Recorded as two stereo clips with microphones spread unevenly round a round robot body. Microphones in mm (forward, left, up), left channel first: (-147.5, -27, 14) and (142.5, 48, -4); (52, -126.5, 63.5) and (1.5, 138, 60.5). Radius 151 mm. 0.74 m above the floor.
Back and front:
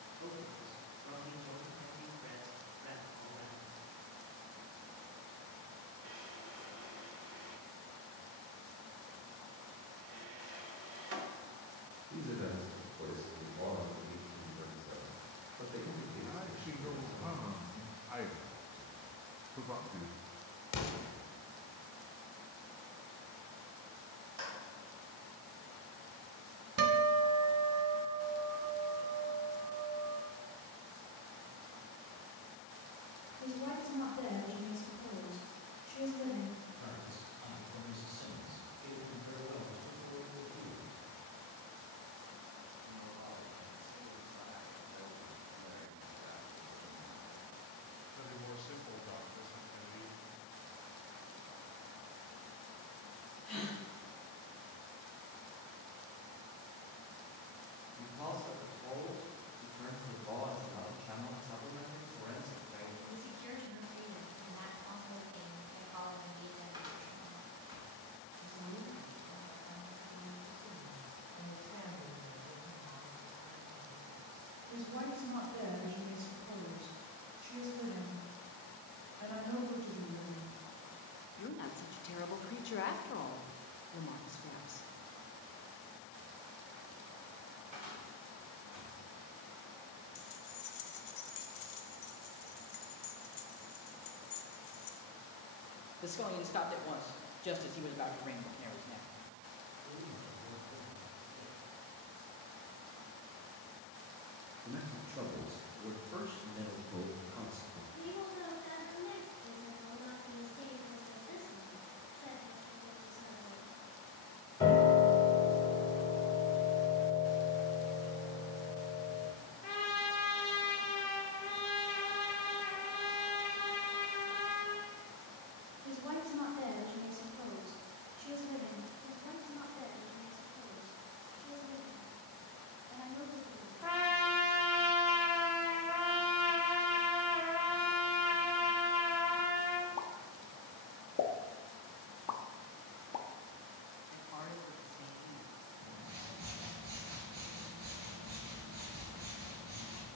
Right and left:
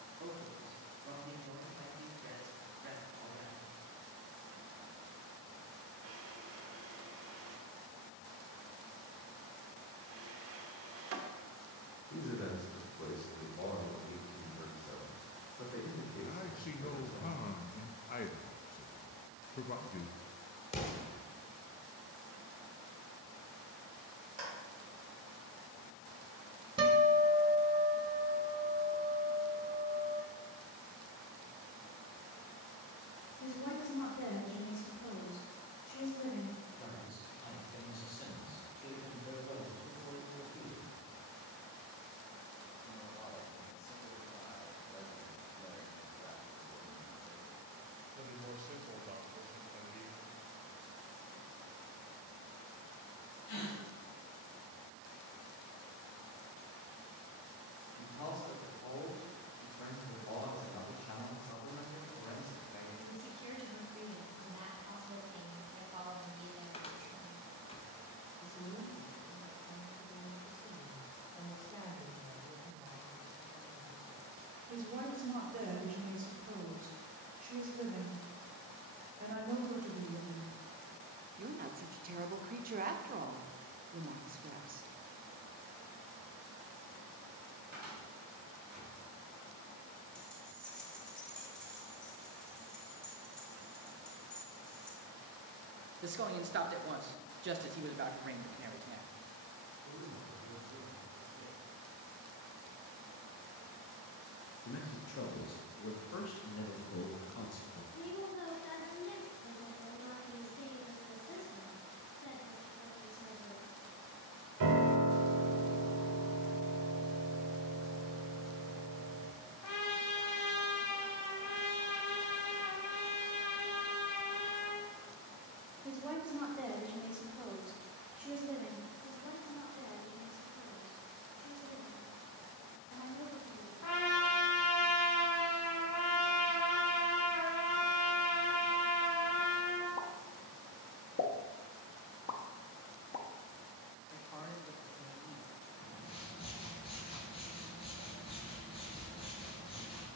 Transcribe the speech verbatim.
Photos from the Joint nineteen Press Press Program. These events took place in the autumn of eighteen thirty-seven, but they indicate... I actually know common in item. Provocative. His wife's not there when he needs to pose. She is living. Parents, I am Missus Simmons. She is doing very well just before it was healed. Mahalik, single flag, President Leonard T. Grassley living in Mount Vernon. Nothing more simple, Doctor, said Kennedy. Repulsed at the cold, he turned to the law as another channel of supplementing forensic training. We secured her freedom from that possible pain by following the evaluation. A small team will have come to join the facility on the standard measure of incompetence and mistakes. His wife is not there when she needs to pose. She is living. And I know her to be living. You're not such a terrible creature after all, remarked Scraps. The scullion stopped at once, just as he was about to wring the canary's neck. Bruno was with him to stay. Domestic troubles were first inevitable consequence. We will note that the next visit will not be as dangerous as this one, said Mister Linton smugly. His wife is not there when she may suppose. She is living. His wife is not there when she may suppose. She is living. And I know her to be living. It parted with the same ease.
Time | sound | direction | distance
0.2 | a man speaking | 55° left | 2 m
6.0 | a drawer | 60° left | 1.0 m
12.1 | a man speaking | 45° right | 2.5 m
16.2 | a man speaking | 60° right | 0.5 m
20.7 | an explosion | 140° right | 1.0 m
24.4 | a clap | 40° left | 3 m
26.8 | a guitar | 30° left | 0.8 m
33.4 | a woman speaking | 120° right | 3 m
36.8 | a man speaking | 20° right | 2.5 m
42.8 | a man speaking | straight ahead | 1.7 m
48.1 | a man speaking | 155° left | 0.9 m
53.5 | a gasp | 80° right | 2.5 m
58.0 | a man speaking | 75° right | 2.5 m
63.0 | a woman speaking | 35° left | 1.8 m
66.7 | a cupboard door | 35° right | 0.8 m
68.4 | a woman speaking | straight ahead | 2 m
74.7 | a woman speaking | 40° left | 1.9 m
81.4 | a woman speaking | 150° left | 0.7 m
87.7 | a cupboard door | 45° left | 3 m
90.2 | keys jangling | 165° right | 0.8 m
96.0 | a man speaking | 130° left | 0.7 m
99.8 | a man speaking | 60° left | 2.5 m
104.7 | a man speaking | 65° right | 0.9 m
107.9 | a woman speaking | 110° right | 1.4 m
114.6 | a piano | 120° left | 0.9 m
119.6 | a trumpet | 100° right | 1.4 m
125.8 | a woman speaking | 15° left | 1.8 m
129.0 | a woman speaking | 75° right | 1.8 m
133.8 | a trumpet | 65° right | 1.7 m
140.0 | a pop | 125° right | 0.7 m
144.1 | a man speaking | 165° right | 1.0 m
145.8 | a whoosh | 10° right | 2 m